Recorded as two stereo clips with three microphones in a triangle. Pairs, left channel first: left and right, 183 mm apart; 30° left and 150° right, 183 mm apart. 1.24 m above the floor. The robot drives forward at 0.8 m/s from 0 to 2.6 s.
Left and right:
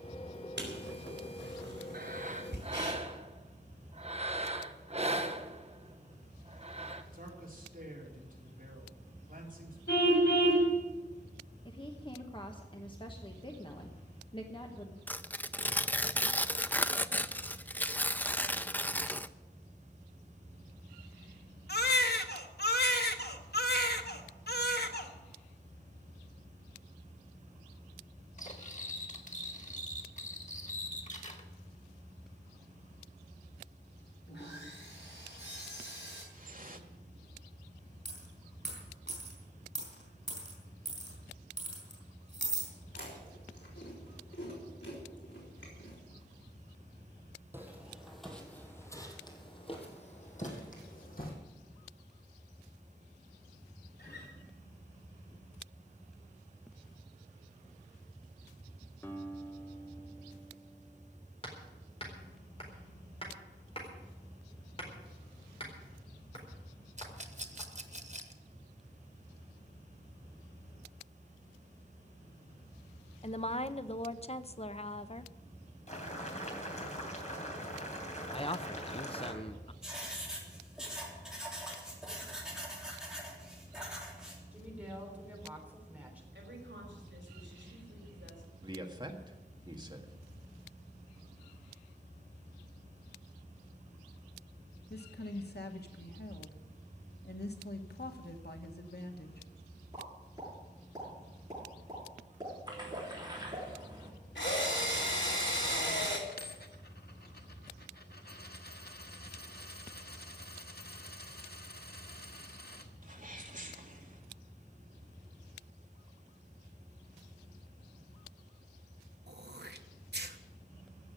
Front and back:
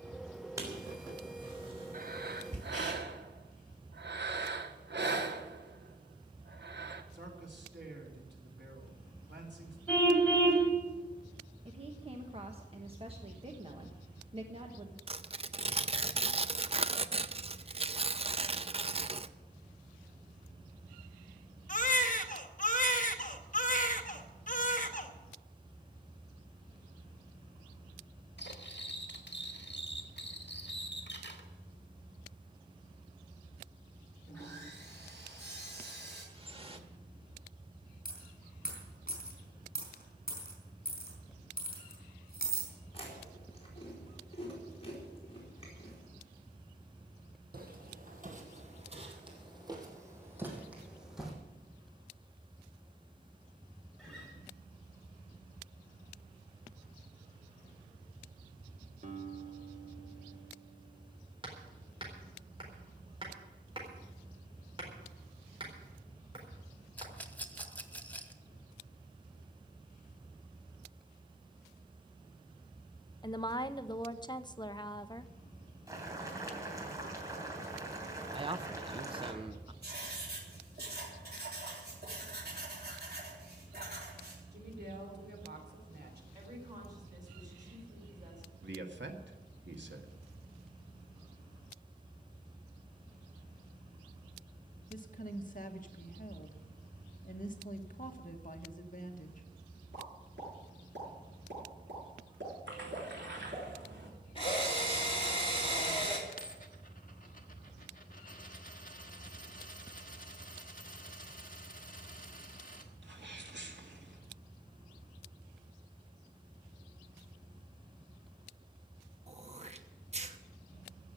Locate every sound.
0.6 s writing: 75° right, 4 m; by 2.9 s 100° right, 4 m
1.9 s breathing: 115° right, 0.7 m; by 7.0 s 145° right, 1.0 m
7.1 s a man speaking: 135° right, 3.5 m
9.9 s a car horn: 110° left, 4.5 m
11.7 s a woman speaking: 155° left, 1.2 m
15.1 s tearing paper: 170° left, 0.5 m
21.7 s a baby crying: 70° left, 1.1 m
28.4 s cutlery clinking: 45° left, 1.5 m
34.3 s sawing: 105° left, 7.5 m
36.3 s dripping: 100° right, 1.2 m
38.0 s a dropped coin: 65° left, 4.5 m
42.9 s chewing: 90° left, 4.5 m
47.5 s footsteps: 165° right, 2.5 m; by 51.3 s 120° left, 3 m
54.0 s a guitar: 120° left, 5 m
59.0 s a guitar: 170° left, 1.5 m
61.4 s hammering: 150° left, 4 m
67.0 s a rattle: 50° right, 1.0 m
73.2 s a woman speaking: 75° left, 0.5 m
75.9 s boiling: 140° left, 3 m
78.3 s a man speaking: 150° left, 0.6 m
79.8 s writing: 175° right, 3.5 m
84.5 s a woman speaking: 170° right, 4 m
86.3 s a woman speaking: 105° right, 3.5 m
88.6 s a man speaking: 155° right, 1.8 m
94.9 s a woman speaking: 70° left, 1.5 m
99.9 s a pop: 160° right, 7 m
102.7 s a splash: 160° right, 3 m
104.3 s a drill: 90° left, 3.5 m
106.3 s a dropped coin: 65° left, 1.4 m
113.0 s a sneeze: 135° right, 3 m
119.3 s throat clearing: 100° right, 1.0 m